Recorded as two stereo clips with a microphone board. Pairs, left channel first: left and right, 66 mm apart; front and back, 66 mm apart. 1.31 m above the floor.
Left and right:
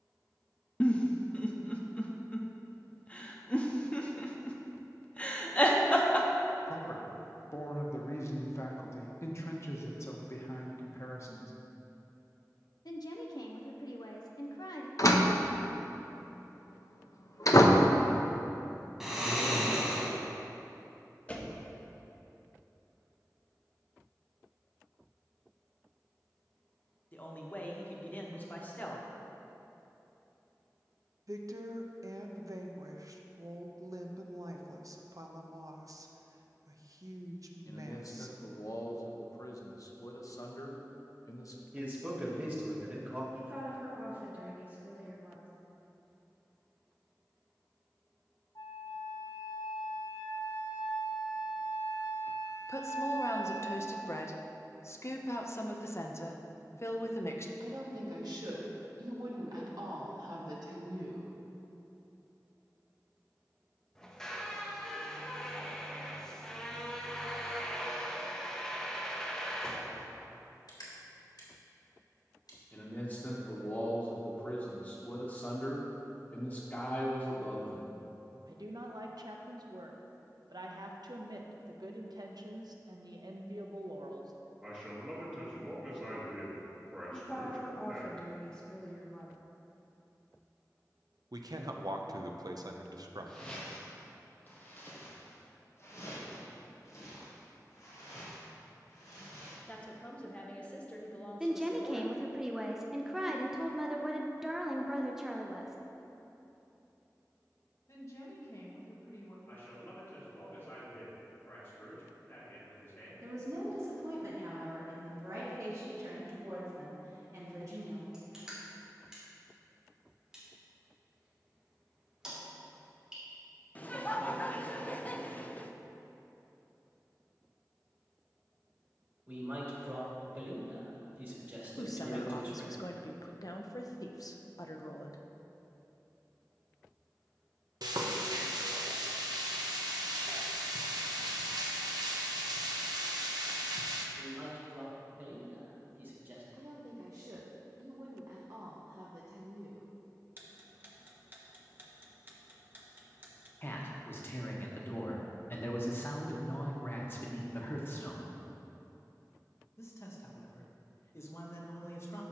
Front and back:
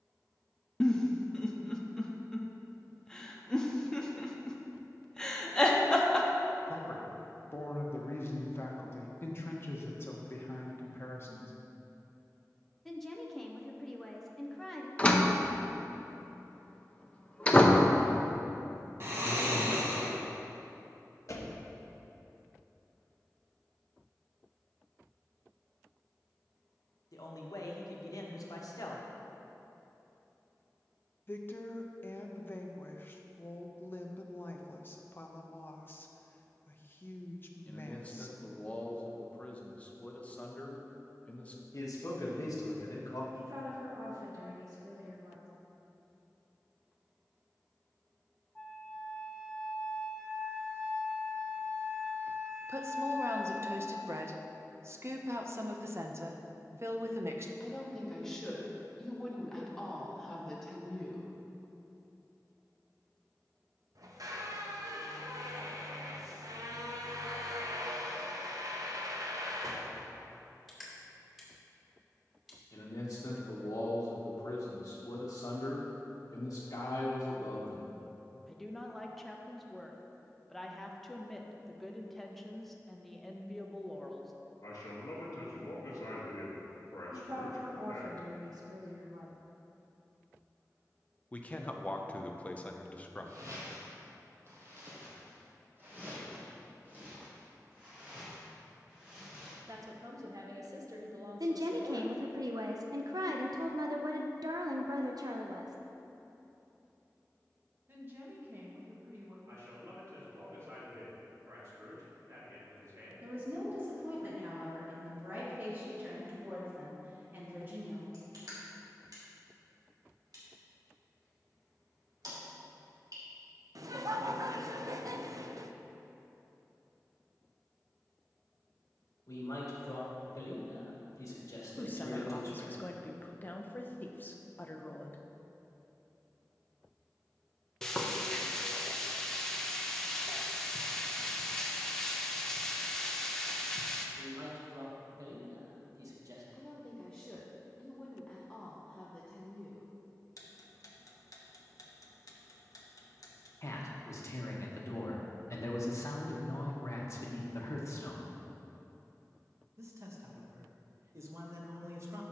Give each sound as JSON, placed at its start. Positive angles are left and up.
{"t": 0.8, "sound": "a giggle", "azimuth_deg": 60, "distance_m": 0.7}
{"t": 6.7, "sound": "a man speaking", "azimuth_deg": 45, "distance_m": 1.1}
{"t": 12.8, "sound": "a woman speaking", "azimuth_deg": 85, "distance_m": 0.6}
{"t": 15.0, "sound": "a door slam", "azimuth_deg": 65, "distance_m": 0.6}
{"t": 19.0, "sound": "snoring", "azimuth_deg": -170, "distance_m": 1.4}
{"t": 21.3, "sound": "a door slam", "azimuth_deg": 20, "distance_m": 1.0}
{"t": 27.1, "sound": "a man speaking", "azimuth_deg": 25, "distance_m": 1.2}
{"t": 31.3, "sound": "a woman speaking", "azimuth_deg": -60, "distance_m": 0.8}
{"t": 37.7, "sound": "a man speaking", "azimuth_deg": 65, "distance_m": 1.0}
{"t": 41.7, "sound": "a man speaking", "azimuth_deg": -25, "distance_m": 1.7}
{"t": 43.3, "sound": "a woman speaking", "azimuth_deg": -150, "distance_m": 2.0}
{"t": 48.5, "sound": "a flute", "azimuth_deg": 80, "distance_m": 1.1}
{"t": 52.7, "sound": "a woman speaking", "azimuth_deg": 135, "distance_m": 0.7}
{"t": 57.6, "sound": "a woman speaking", "azimuth_deg": -80, "distance_m": 1.6}
{"t": 64.0, "sound": "a squeak", "azimuth_deg": 170, "distance_m": 0.8}
{"t": 70.7, "sound": "crushing", "azimuth_deg": 95, "distance_m": 2.5}
{"t": 72.7, "sound": "a man speaking", "azimuth_deg": 25, "distance_m": 1.2}
{"t": 78.5, "sound": "a woman speaking", "azimuth_deg": -85, "distance_m": 0.8}
{"t": 84.6, "sound": "a man speaking", "azimuth_deg": -25, "distance_m": 1.4}
{"t": 87.1, "sound": "a woman speaking", "azimuth_deg": 165, "distance_m": 1.5}
{"t": 91.3, "sound": "a man speaking", "azimuth_deg": -70, "distance_m": 0.6}
{"t": 93.3, "sound": "footsteps", "azimuth_deg": 170, "distance_m": 2.0}
{"t": 99.7, "sound": "a woman speaking", "azimuth_deg": 160, "distance_m": 1.0}
{"t": 101.4, "sound": "a woman speaking", "azimuth_deg": -175, "distance_m": 0.5}
{"t": 107.9, "sound": "a woman speaking", "azimuth_deg": 125, "distance_m": 1.6}
{"t": 109.5, "sound": "a man speaking", "azimuth_deg": 145, "distance_m": 3.0}
{"t": 113.2, "sound": "a woman speaking", "azimuth_deg": -125, "distance_m": 2.5}
{"t": 118.1, "sound": "crushing", "azimuth_deg": -170, "distance_m": 2.5}
{"t": 123.8, "sound": "laughter", "azimuth_deg": 155, "distance_m": 0.6}
{"t": 129.3, "sound": "a man speaking", "azimuth_deg": -35, "distance_m": 2.5}
{"t": 131.8, "sound": "a woman speaking", "azimuth_deg": 60, "distance_m": 0.7}
{"t": 137.8, "sound": "frying", "azimuth_deg": -80, "distance_m": 0.9}
{"t": 144.2, "sound": "a man speaking", "azimuth_deg": -150, "distance_m": 1.3}
{"t": 146.5, "sound": "a woman speaking", "azimuth_deg": -70, "distance_m": 0.9}
{"t": 150.4, "sound": "ticking", "azimuth_deg": -30, "distance_m": 1.1}
{"t": 153.6, "sound": "a man speaking", "azimuth_deg": 35, "distance_m": 1.2}
{"t": 159.8, "sound": "a man speaking", "azimuth_deg": 135, "distance_m": 1.2}